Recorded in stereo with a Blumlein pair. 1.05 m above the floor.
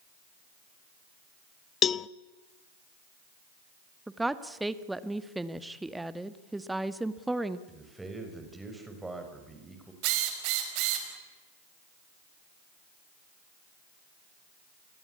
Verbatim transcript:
For God's sake, let me finish, he added, his eyes imploring. The fate of the dear survivor be equal to...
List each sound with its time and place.
1.8 s a cowbell: 25° left, 0.7 m
4.1 s a woman speaking: 5° right, 1.6 m
7.7 s a man speaking: 5° right, 6.5 m
10.0 s a drill: 45° right, 5 m